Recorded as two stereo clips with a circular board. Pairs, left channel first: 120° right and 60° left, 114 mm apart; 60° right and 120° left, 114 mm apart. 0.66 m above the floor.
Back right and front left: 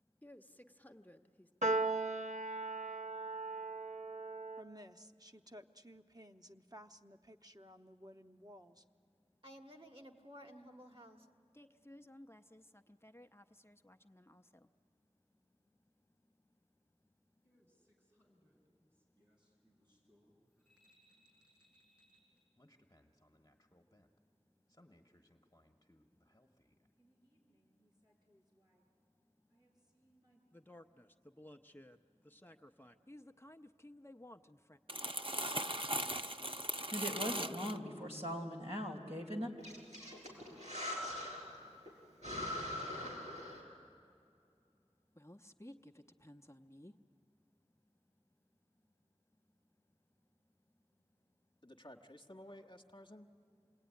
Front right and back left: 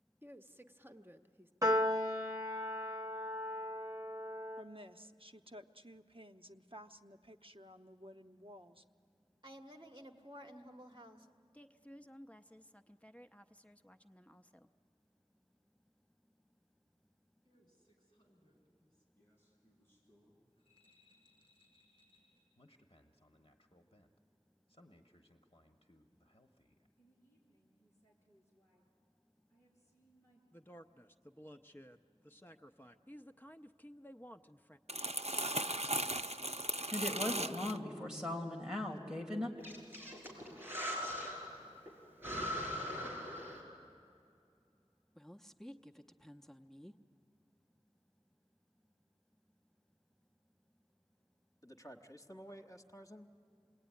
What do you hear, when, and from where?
0.2 s a woman speaking: 175° left, 0.8 m
1.6 s a piano: 60° left, 0.8 m
4.6 s a woman speaking: 105° left, 0.8 m
9.4 s a woman speaking: 85° left, 1.7 m
11.5 s a woman speaking: 115° right, 0.6 m
17.4 s a woman speaking: 10° right, 5.5 m
19.1 s a man speaking: 10° left, 9.5 m
20.5 s a rattle: 20° right, 6.5 m
22.6 s a man speaking: 70° right, 1.1 m
27.0 s a woman speaking: 5° left, 8 m
30.5 s a man speaking: 85° right, 0.6 m
33.1 s a woman speaking: 110° right, 0.5 m
34.9 s crumpling: 100° left, 0.6 m
36.9 s a woman speaking: 35° left, 3 m
39.6 s breathing: 50° left, 5.5 m
45.1 s a woman speaking: 140° right, 0.8 m
51.6 s a man speaking: 105° right, 1.1 m